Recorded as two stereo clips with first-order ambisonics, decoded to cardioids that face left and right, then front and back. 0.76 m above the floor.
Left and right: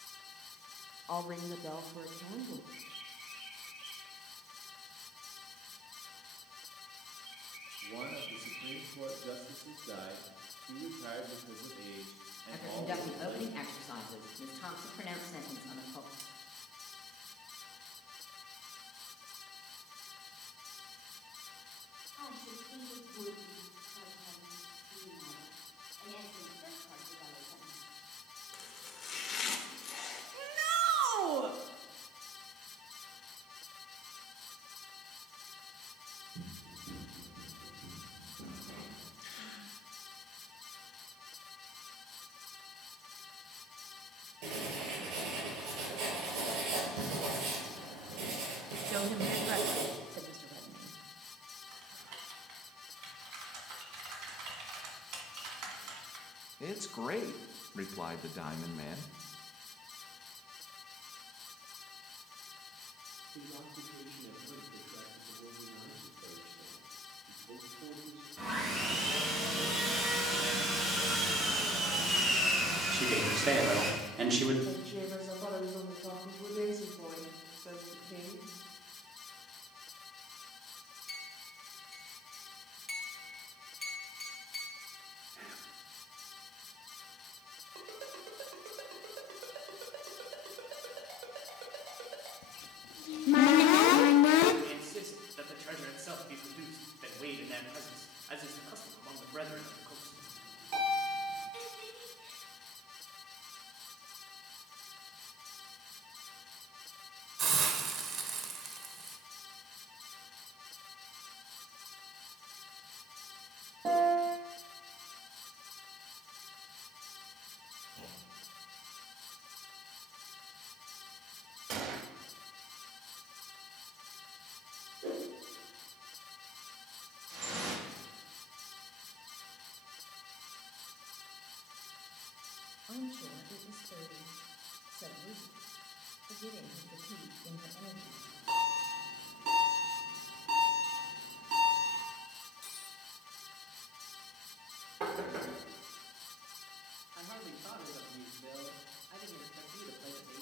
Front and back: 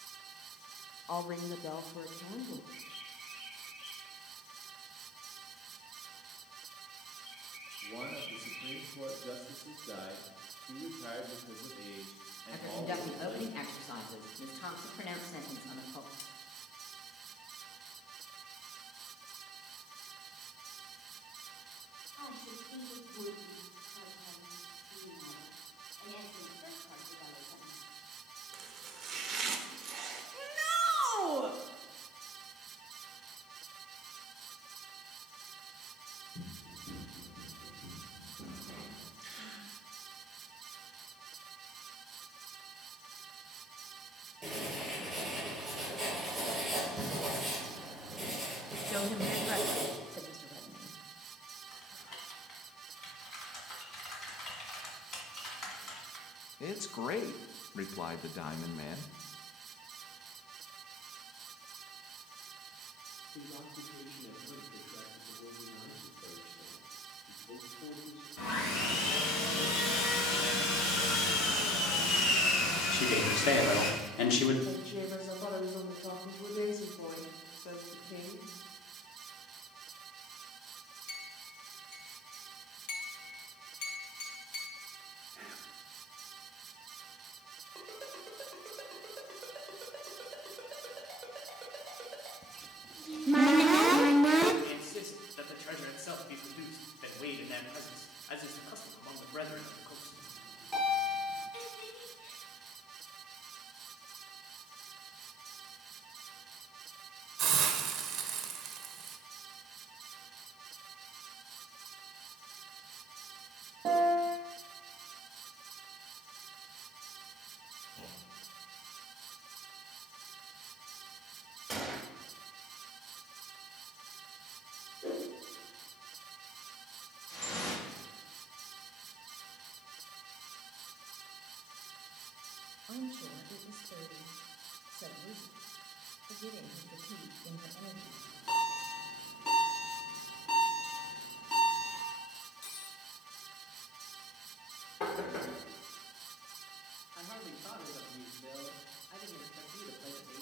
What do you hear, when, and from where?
1.1 s a woman speaking: 50° left, 0.6 m; by 2.6 s 60° right, 0.8 m
2.7 s a bird: 50° right, 4 m
7.8 s a man speaking: 85° right, 0.9 m
12.5 s a woman speaking: 35° left, 1.3 m
16.2 s cutlery clinking: 35° right, 0.8 m
22.2 s a woman speaking: 35° left, 3.5 m
28.5 s chopping: 135° left, 0.9 m
30.3 s a shout: 105° right, 0.8 m
36.4 s running footsteps: 75° right, 3.5 m; by 39.1 s 80° right, 5.5 m
39.2 s a gasp: 95° left, 1.4 m
44.4 s writing: 100° right, 4 m
48.9 s a woman speaking: 90° right, 0.8 m
51.7 s typing on a keyboard: 60° right, 1.8 m
56.6 s a man speaking: 20° left, 0.5 m
63.3 s a man speaking: 55° right, 1.5 m
68.4 s sawing: 20° right, 3 m
72.9 s a man speaking: 25° right, 1.4 m
74.7 s a woman speaking: 10° right, 1.8 m
81.1 s a clink: 5° left, 2 m
85.3 s whispering: 140° right, 0.8 m
87.8 s a ringtone: 90° right, 2.5 m
92.4 s a cupboard door: 95° left, 0.5 m
94.6 s a man speaking: 25° right, 1.6 m
100.1 s a bell: 80° right, 3.5 m
101.5 s a giggle: 30° right, 3 m
107.4 s a hiss: 135° right, 0.9 m
113.8 s a piano: 135° right, 1.3 m
118.0 s a clunk: 85° right, 4 m
121.7 s a gunshot: 100° right, 0.7 m
125.0 s a whoosh: 75° right, 4 m
127.3 s dripping: 55° right, 4 m
132.9 s a woman speaking: 175° right, 0.8 m
138.0 s a bell: 70° right, 4 m
142.6 s cutlery clinking: 20° left, 0.9 m
145.0 s knocking: 50° right, 3 m
147.2 s a man speaking: 85° right, 1.3 m